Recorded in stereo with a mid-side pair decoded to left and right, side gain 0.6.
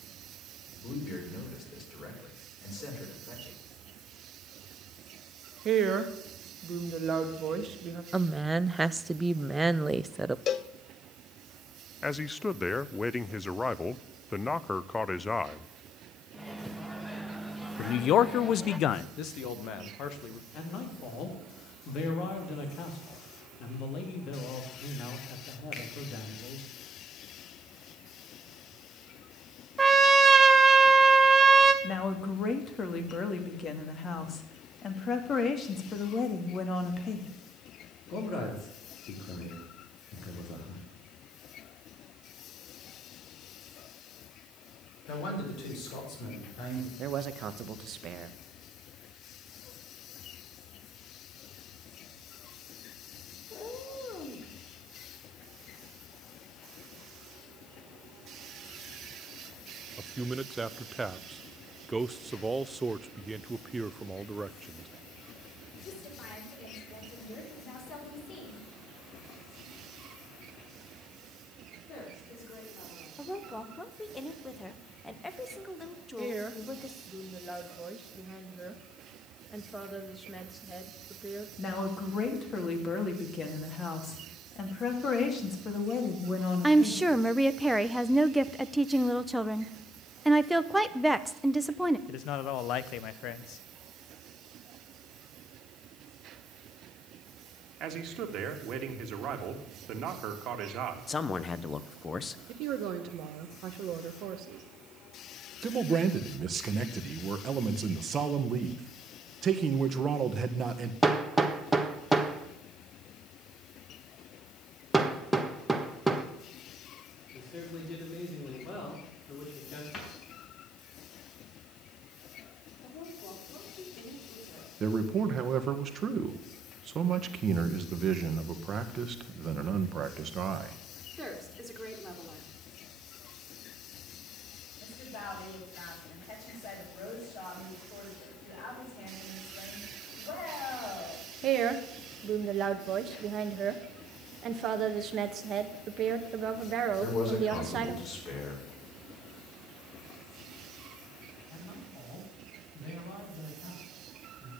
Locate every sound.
0.8 s a man speaking: 45° left, 5 m
5.7 s a woman speaking: 45° right, 1.7 m
8.1 s a woman speaking: 15° right, 0.5 m
10.5 s a cowbell: 50° left, 0.6 m
12.0 s a man speaking: 15° left, 0.6 m
16.3 s a microwave: straight ahead, 1.1 m
17.8 s a man speaking: 55° left, 0.6 m
19.2 s a man speaking: 55° left, 1.4 m
20.5 s a man speaking: 60° left, 2.5 m
25.7 s a finger snap: 50° left, 2.5 m
29.8 s a trumpet: 15° right, 1.5 m
31.8 s a woman speaking: 40° left, 2 m
38.1 s a man speaking: 65° left, 3.5 m
45.1 s a man speaking: 70° left, 5.5 m
47.0 s a man speaking: 55° right, 1.1 m
53.5 s a cat meowing: 40° left, 3 m
60.0 s a man speaking: 15° right, 0.6 m
65.8 s a woman speaking: 50° left, 5.5 m
71.9 s a woman speaking: 70° left, 4.5 m
73.2 s a woman speaking: 15° left, 1.7 m
76.2 s a woman speaking: 5° right, 2.0 m
81.6 s a woman speaking: 40° left, 3 m
86.6 s a woman speaking: 5° right, 0.8 m
92.1 s a man speaking: 65° left, 0.8 m
97.8 s a man speaking: 55° right, 2 m
101.1 s a man speaking: 30° left, 0.9 m
102.5 s a woman speaking: 65° right, 1.2 m
105.6 s a man speaking: 40° right, 1.5 m
111.0 s hammering: 10° right, 1.4 m
117.3 s a man speaking: 45° left, 4 m
119.9 s a cupboard door: 45° left, 4.5 m
122.8 s a woman speaking: 65° left, 4.5 m
124.8 s a man speaking: 45° right, 1.5 m
131.2 s a woman speaking: 5° left, 2.5 m
134.8 s a woman speaking: 65° left, 8.5 m
141.4 s a woman speaking: 50° right, 1.3 m
147.0 s a man speaking: 50° left, 6 m
151.5 s a man speaking: 55° left, 8.5 m